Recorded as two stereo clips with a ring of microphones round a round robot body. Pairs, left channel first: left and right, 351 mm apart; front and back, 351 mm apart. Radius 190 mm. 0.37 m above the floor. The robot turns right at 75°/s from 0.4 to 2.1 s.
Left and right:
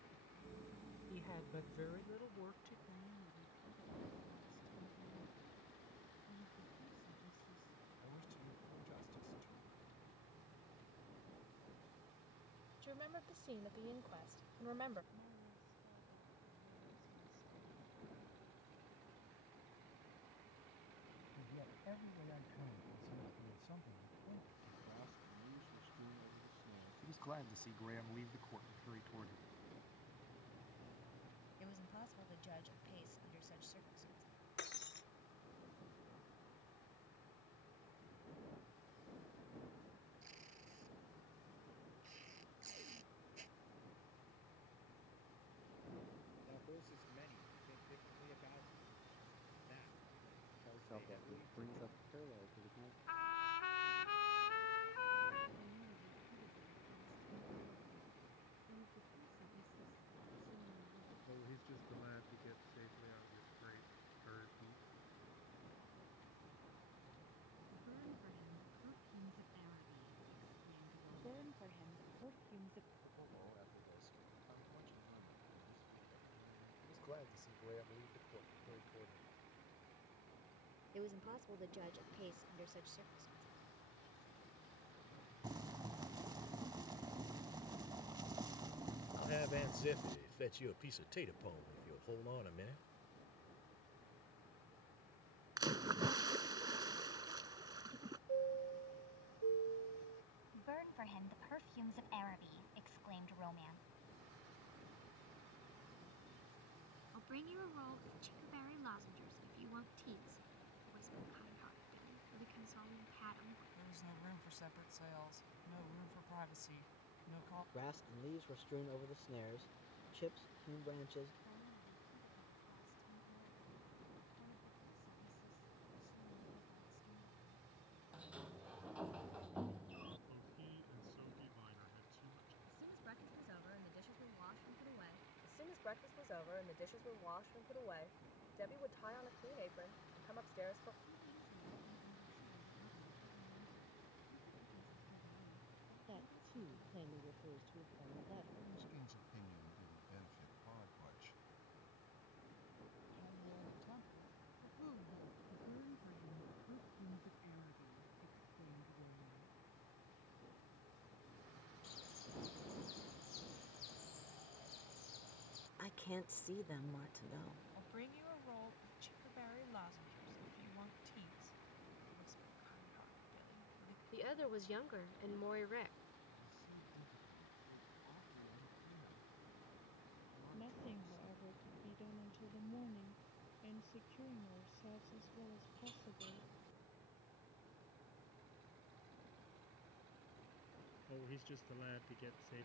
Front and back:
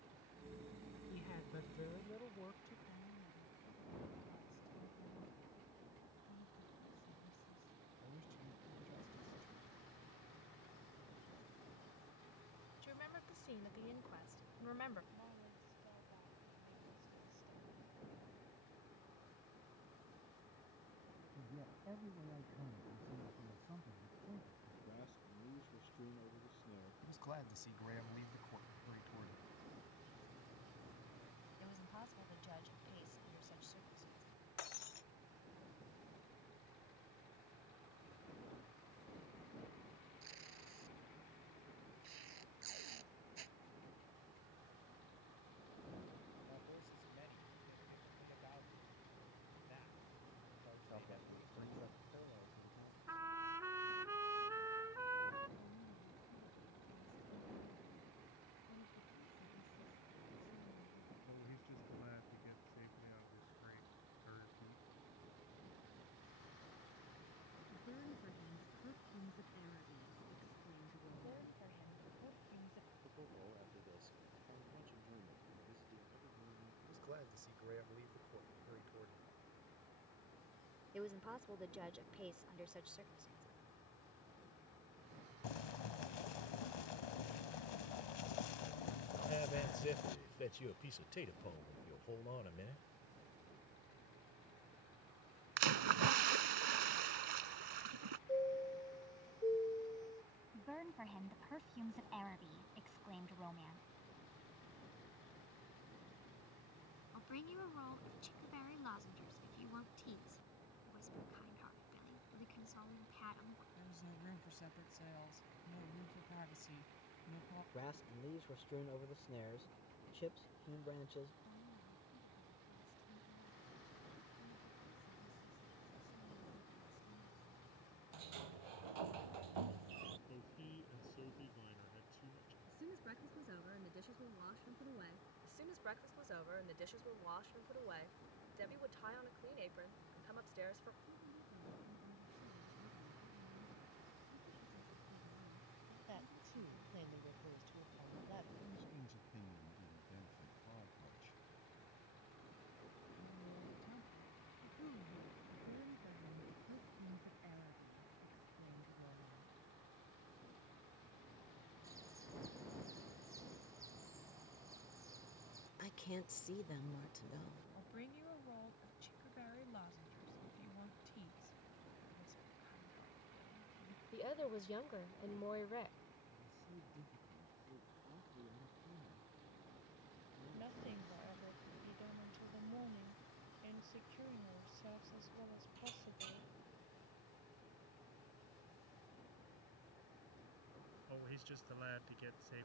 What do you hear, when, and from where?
1.1 s a woman speaking: straight ahead; by 2.8 s 75° left
2.9 s a woman speaking: 25° left
8.0 s a man speaking: 115° left
12.8 s a woman speaking: 15° right
15.1 s a woman speaking: 150° right
21.4 s a man speaking: 95° left
24.9 s a man speaking: 60° right
27.0 s a man speaking: 5° left
31.6 s a woman speaking: 25° left
34.6 s breaking glass: 30° left
40.2 s tape being pulled: 160° right
46.5 s a man speaking: 25° left
50.8 s a man speaking: straight ahead
53.1 s a trumpet: 95° left
55.6 s a woman speaking: 35° right
61.3 s a man speaking: 45° left
67.7 s a woman speaking: 60° right
71.1 s a woman speaking: 5° right
73.0 s a man speaking: 115° right
76.8 s a man speaking: 160° left
80.9 s a woman speaking: 100° right
85.4 s boiling: 10° right
89.2 s a man speaking: 50° left
95.6 s a splash: 170° right
98.3 s a chime: 80° right
100.5 s a woman speaking: 90° left
107.1 s a woman speaking: 40° right
113.8 s a woman speaking: 65° left
117.7 s a man speaking: 50° left
121.4 s a woman speaking: 55° left
128.1 s a sliding door: 175° right
130.3 s a man speaking: 65° right
132.7 s a woman speaking: 115° right
135.4 s a woman speaking: 170° left
141.0 s a woman speaking: 135° left
146.1 s a woman speaking: 170° right
148.6 s a man speaking: 70° left
153.1 s a woman speaking: 60° left
155.5 s a woman speaking: 145° left
161.8 s a bird: 95° left
165.8 s a woman speaking: 15° left
167.8 s a woman speaking: 60° left
174.1 s a woman speaking: 70° left
176.3 s a man speaking: 105° left
180.5 s a woman speaking: 165° left
185.8 s a squeak: 170° right
191.1 s a man speaking: 160° left